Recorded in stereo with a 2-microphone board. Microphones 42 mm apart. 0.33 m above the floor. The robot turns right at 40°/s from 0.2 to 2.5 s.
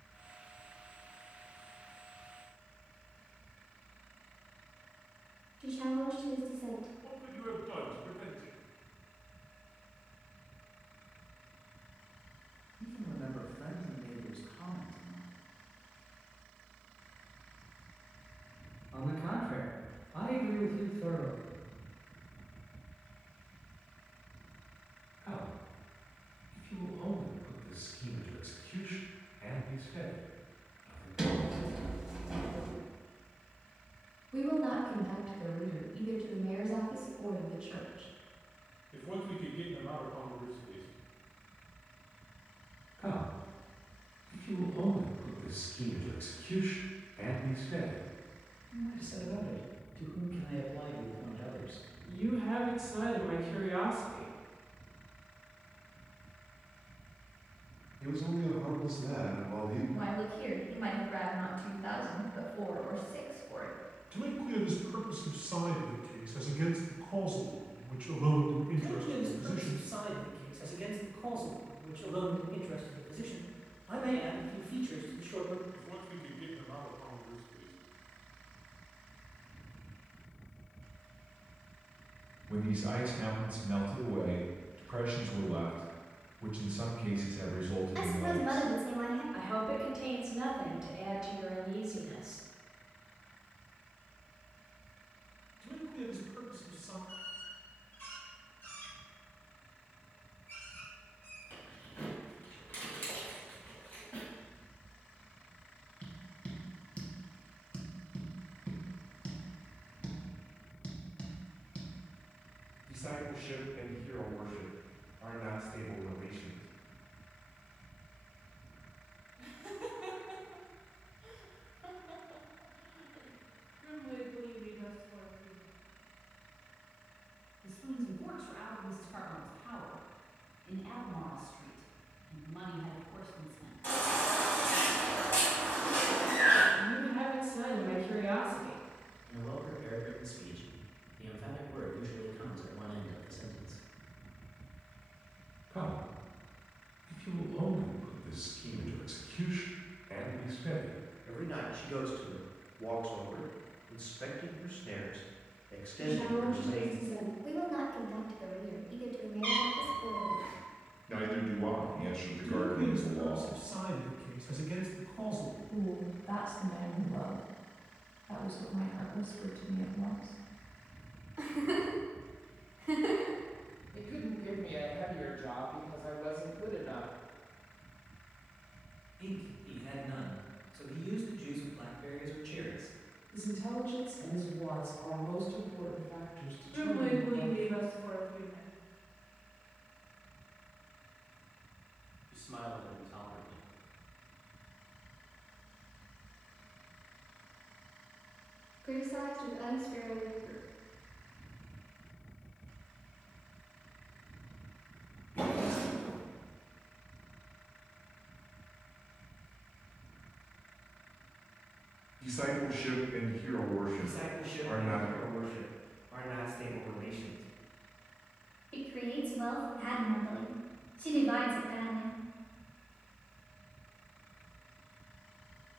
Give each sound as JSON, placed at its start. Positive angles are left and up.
{"t": 5.6, "sound": "a woman speaking", "side_deg": -25, "distance_m": 1.0}
{"t": 7.0, "sound": "a man speaking", "side_deg": 35, "distance_m": 1.3}
{"t": 12.8, "sound": "a man speaking", "side_deg": 25, "distance_m": 1.0}
{"t": 18.9, "sound": "a man speaking", "side_deg": 30, "distance_m": 1.0}
{"t": 25.2, "sound": "a man speaking", "side_deg": 60, "distance_m": 1.8}
{"t": 31.2, "sound": "a sliding door", "side_deg": -15, "distance_m": 0.7}
{"t": 34.3, "sound": "a woman speaking", "side_deg": -25, "distance_m": 1.7}
{"t": 38.9, "sound": "a man speaking", "side_deg": 25, "distance_m": 1.0}
{"t": 43.0, "sound": "a man speaking", "side_deg": 55, "distance_m": 1.5}
{"t": 48.7, "sound": "a man speaking", "side_deg": 45, "distance_m": 1.9}
{"t": 52.0, "sound": "a woman speaking", "side_deg": -10, "distance_m": 1.0}
{"t": 58.0, "sound": "a man speaking", "side_deg": -15, "distance_m": 1.1}
{"t": 59.9, "sound": "a woman speaking", "side_deg": 45, "distance_m": 1.9}
{"t": 64.1, "sound": "a man speaking", "side_deg": -30, "distance_m": 1.0}
{"t": 68.8, "sound": "a man speaking", "side_deg": -30, "distance_m": 1.4}
{"t": 75.7, "sound": "a man speaking", "side_deg": 10, "distance_m": 0.9}
{"t": 82.5, "sound": "a man speaking", "side_deg": -40, "distance_m": 1.2}
{"t": 88.0, "sound": "a woman speaking", "side_deg": 0, "distance_m": 1.1}
{"t": 89.3, "sound": "a woman speaking", "side_deg": -15, "distance_m": 1.5}
{"t": 95.6, "sound": "a man speaking", "side_deg": 5, "distance_m": 1.1}
{"t": 97.1, "sound": "a squeak", "side_deg": 70, "distance_m": 1.6}
{"t": 101.5, "sound": "keys jangling", "side_deg": 55, "distance_m": 1.5}
{"t": 106.0, "sound": "tapping", "side_deg": 35, "distance_m": 0.8}
{"t": 112.9, "sound": "a man speaking", "side_deg": -10, "distance_m": 1.7}
{"t": 119.4, "sound": "laughter", "side_deg": -25, "distance_m": 1.1}
{"t": 123.8, "sound": "a woman speaking", "side_deg": -20, "distance_m": 1.2}
{"t": 127.6, "sound": "a woman speaking", "side_deg": 20, "distance_m": 1.6}
{"t": 133.8, "sound": "a baby crying", "side_deg": 60, "distance_m": 1.9}
{"t": 136.7, "sound": "a woman speaking", "side_deg": -25, "distance_m": 1.1}
{"t": 139.3, "sound": "a man speaking", "side_deg": 20, "distance_m": 1.1}
{"t": 145.7, "sound": "a man speaking", "side_deg": -15, "distance_m": 0.9}
{"t": 151.2, "sound": "a man speaking", "side_deg": 40, "distance_m": 1.4}
{"t": 156.0, "sound": "a woman speaking", "side_deg": 35, "distance_m": 1.4}
{"t": 157.4, "sound": "a woman speaking", "side_deg": 0, "distance_m": 0.9}
{"t": 159.4, "sound": "a cat meowing", "side_deg": 45, "distance_m": 1.4}
{"t": 161.1, "sound": "a man speaking", "side_deg": 15, "distance_m": 0.8}
{"t": 162.4, "sound": "a man speaking", "side_deg": -35, "distance_m": 1.3}
{"t": 165.7, "sound": "a woman speaking", "side_deg": 65, "distance_m": 1.8}
{"t": 171.4, "sound": "a giggle", "side_deg": -55, "distance_m": 1.0}
{"t": 173.9, "sound": "a woman speaking", "side_deg": 40, "distance_m": 1.8}
{"t": 179.2, "sound": "a man speaking", "side_deg": 15, "distance_m": 1.3}
{"t": 183.3, "sound": "a woman speaking", "side_deg": 60, "distance_m": 1.9}
{"t": 186.7, "sound": "a woman speaking", "side_deg": 60, "distance_m": 2.0}
{"t": 192.3, "sound": "a man speaking", "side_deg": 20, "distance_m": 1.5}
{"t": 198.8, "sound": "a woman speaking", "side_deg": 25, "distance_m": 0.9}
{"t": 205.3, "sound": "a drawer", "side_deg": 55, "distance_m": 1.6}
{"t": 212.2, "sound": "a man speaking", "side_deg": 15, "distance_m": 0.9}
{"t": 214.0, "sound": "a man speaking", "side_deg": 0, "distance_m": 1.3}
{"t": 218.7, "sound": "a woman speaking", "side_deg": 35, "distance_m": 1.6}